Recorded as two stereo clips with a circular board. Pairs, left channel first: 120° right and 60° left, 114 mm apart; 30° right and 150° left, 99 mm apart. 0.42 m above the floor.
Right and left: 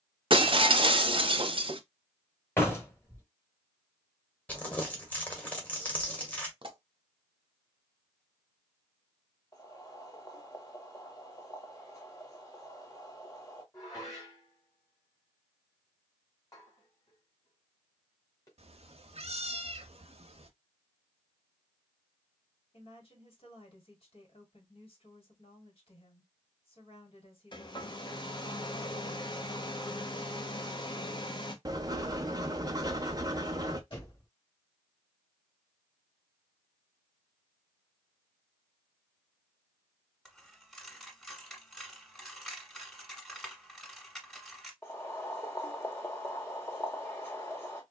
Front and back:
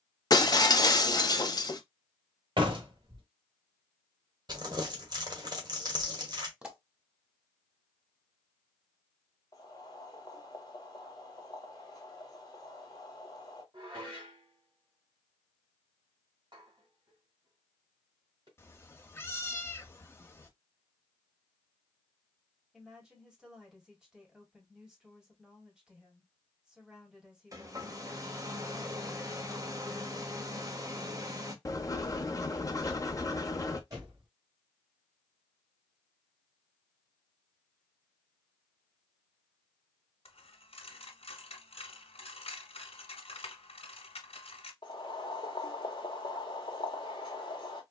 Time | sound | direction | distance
0.3 | breaking glass | 20° left | 0.6 m
2.6 | a door slam | 175° left | 1.7 m
4.5 | crumpling | 165° left | 1.5 m
6.6 | a pop | 70° left | 1.1 m
9.5 | boiling | 65° right | 1.4 m
13.7 | dishes clattering | 175° right | 2 m
18.6 | a cat meowing | 35° left | 0.6 m
22.7 | a woman speaking | 130° right | 1.8 m
27.5 | a hair dryer | 160° right | 0.8 m
31.6 | writing | 15° left | 0.7 m
33.9 | a door slam | 160° right | 2.5 m
40.2 | a dropped coin | 30° right | 1.3 m
44.8 | boiling | 55° right | 1.2 m